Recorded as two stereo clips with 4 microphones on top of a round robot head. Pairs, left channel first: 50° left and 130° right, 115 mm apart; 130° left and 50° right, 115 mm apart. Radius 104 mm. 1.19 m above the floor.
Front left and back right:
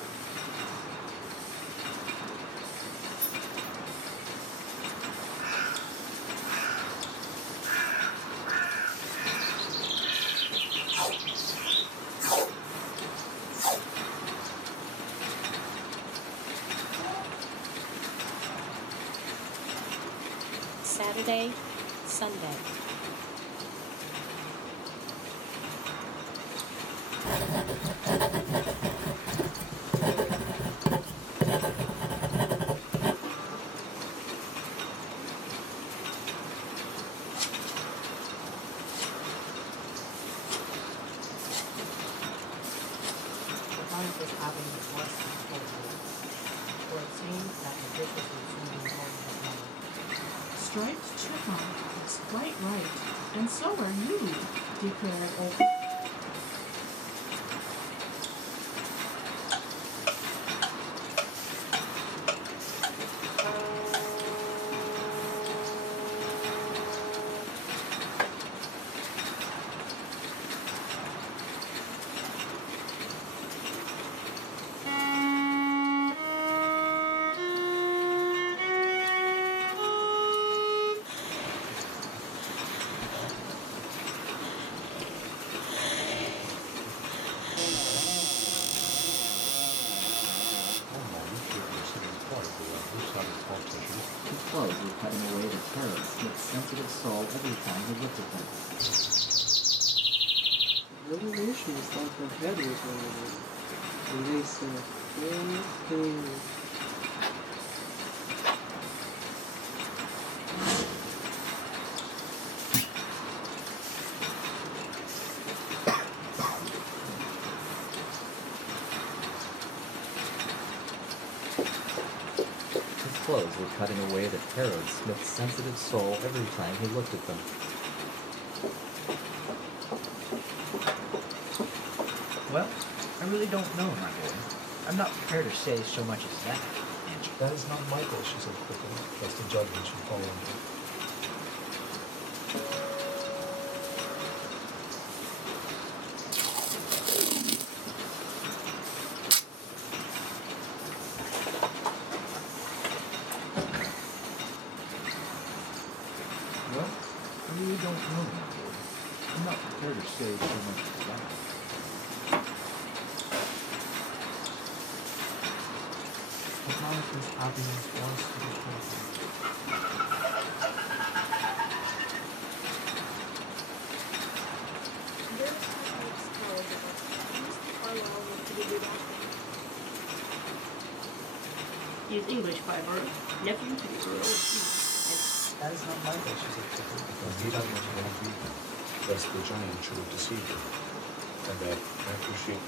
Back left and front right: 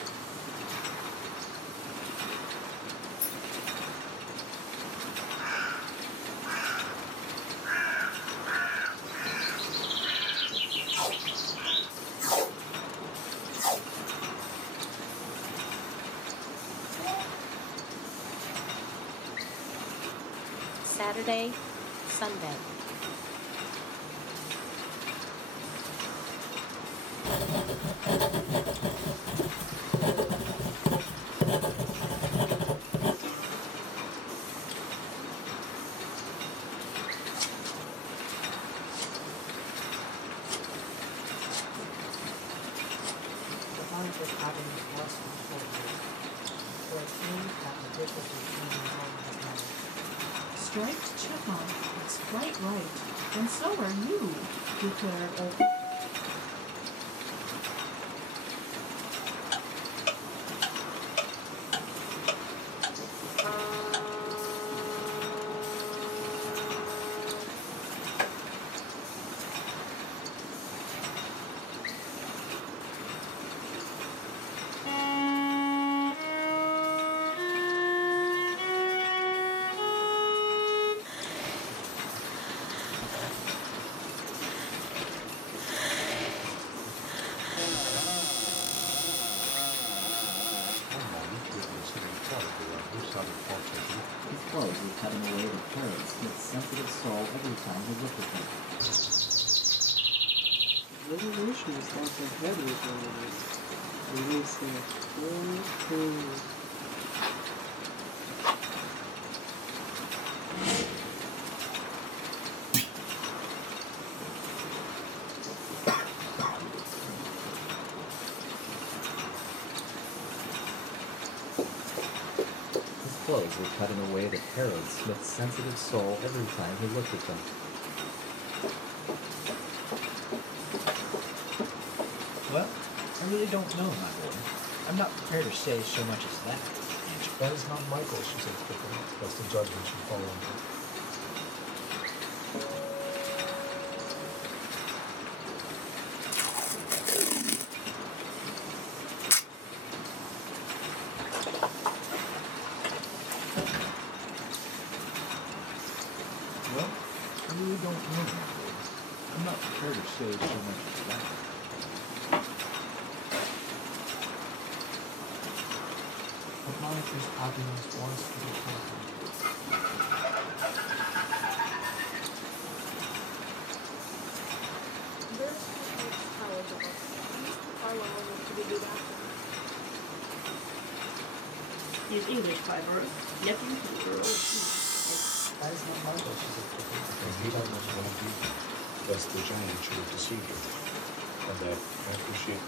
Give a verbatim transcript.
Saturday, Sunday. Striped chipmunk is quite right, and so are you, declared Old. Because you're cutting away the curves, its sensitive soul every time you look at them. Resolution is like the head resolution. Release it. Very cool. Clothes were cutting away the parrot Smith's sensitive soul every time he looked at them. Well, I really don't know, my boy. I'm not prepared to say so much as that. That is not Michael, she said quickly, lest the judgment should fall on her. I really don't know, my boy. I'm not prepared to say so much as that. Monica's happiness wants to be happy. There's something extraordinary. Mister Carlo wants to be good after. His English fiber, nephew to the Earl of Peace. That is not Michael, she said quickly. Because he doesn't want to do, lest the giant should have deceived her. And that after she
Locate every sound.
3.2 s keys jangling: 140° left, 1.9 m
5.4 s a bird: 135° right, 0.9 m
10.9 s tape being pulled: 90° left, 1.4 m
17.0 s a child speaking: 80° left, 1.3 m
20.8 s a woman speaking: 150° right, 0.6 m
27.2 s writing: 155° left, 1.2 m
33.2 s a snare drum: 110° left, 3 m
37.3 s scissors: 85° left, 1.5 m
43.8 s a man speaking: 120° left, 2.0 m
50.6 s a woman speaking: straight ahead, 1.1 m
55.6 s a guitar: 130° left, 3.5 m
59.5 s ticking: 120° left, 2 m
63.4 s a trumpet: 90° left, 1.1 m
68.2 s chopping: 130° left, 2.5 m
74.9 s a violin: 175° left, 0.9 m
81.0 s whispering: 40° left, 0.7 m
87.6 s a cupboard door: 150° right, 0.7 m
90.9 s a man speaking: 100° right, 0.6 m
94.3 s a man speaking: 155° left, 1.3 m
98.8 s a bird: 20° left, 0.9 m
100.9 s a woman speaking: 135° left, 2.5 m
107.2 s a zipper: 75° left, 1.6 m
110.5 s a whoosh: 105° left, 3 m
112.7 s a clunk: 10° right, 0.7 m
115.9 s a cough: 140° left, 1.2 m
121.6 s running footsteps: 130° left, 2 m; by 122.8 s 110° left, 2.5 m
123.0 s a man speaking: 145° left, 0.8 m
128.6 s running footsteps: 100° left, 1.9 m; by 132.4 s 110° left, 3.5 m
132.5 s a man speaking: 150° left, 1.1 m
137.4 s a man speaking: 85° left, 1.5 m
142.5 s a guitar: 95° left, 1.6 m
146.3 s tape being pulled: 160° right, 0.5 m
150.9 s footsteps: 25° left, 1.5 m; by 153.4 s 125° left, 3 m
153.5 s a whoosh: 55° right, 0.6 m
156.7 s a man speaking: 90° left, 0.6 m
160.4 s a drawer: 170° left, 0.5 m
163.3 s a gunshot: 135° left, 1.4 m
166.7 s a man speaking: 85° left, 1.7 m
169.4 s a squeak: 130° left, 1.2 m
175.3 s a woman speaking: 80° left, 1.2 m
182.1 s a man speaking: 130° left, 3 m
184.2 s sawing: 85° right, 0.9 m
185.6 s a man speaking: 115° left, 3.5 m
187.1 s a man speaking: 115° left, 2.5 m